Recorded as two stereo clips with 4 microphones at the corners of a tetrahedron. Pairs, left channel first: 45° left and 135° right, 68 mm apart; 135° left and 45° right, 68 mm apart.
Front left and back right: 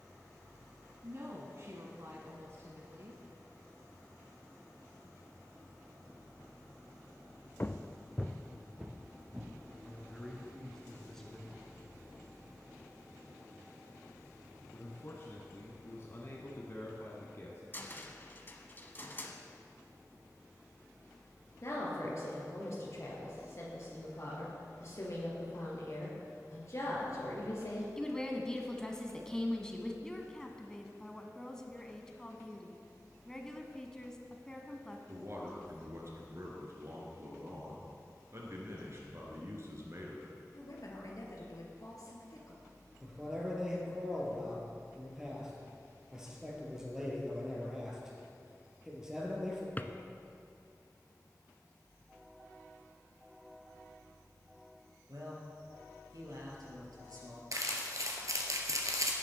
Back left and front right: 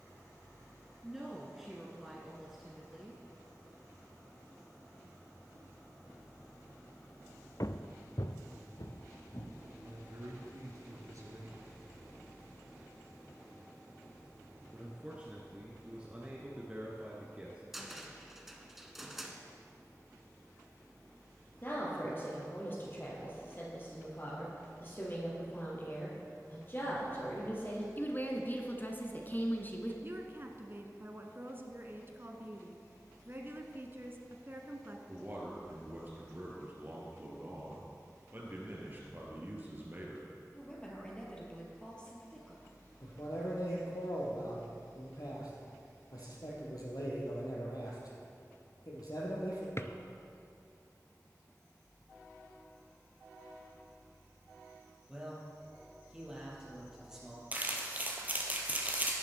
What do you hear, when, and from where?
1.0 s a woman speaking: 130° right, 1.3 m
7.6 s footsteps: 100° left, 0.6 m; by 9.5 s 155° left, 1.7 m
9.8 s a man speaking: 35° right, 3 m
14.7 s a man speaking: 20° left, 1.5 m
17.7 s a cupboard door: 40° left, 1.1 m
21.6 s a woman speaking: 80° left, 4 m
28.0 s a woman speaking: 115° left, 1.4 m
30.0 s a woman speaking: 30° right, 1.2 m
35.1 s a man speaking: 100° right, 2.5 m
40.5 s a woman speaking: 60° left, 3 m
43.0 s a man speaking: 145° left, 3.5 m
49.8 s a drawer: 100° left, 0.6 m
55.1 s a man speaking: 125° right, 4 m
57.5 s crumpling: 110° right, 2.0 m